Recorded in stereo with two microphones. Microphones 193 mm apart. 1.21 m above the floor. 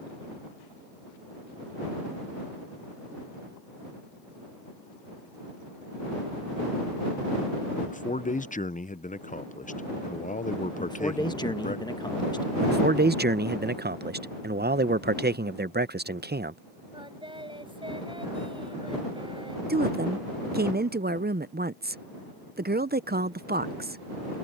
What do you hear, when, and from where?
7.8 s a man speaking: 40° left (ahead or behind)
10.8 s a man speaking: 20° left (ahead or behind)
12.6 s a man speaking: 55° right (ahead or behind)
16.9 s singing: 25° right (ahead or behind)
19.7 s a woman speaking: 55° right (ahead or behind)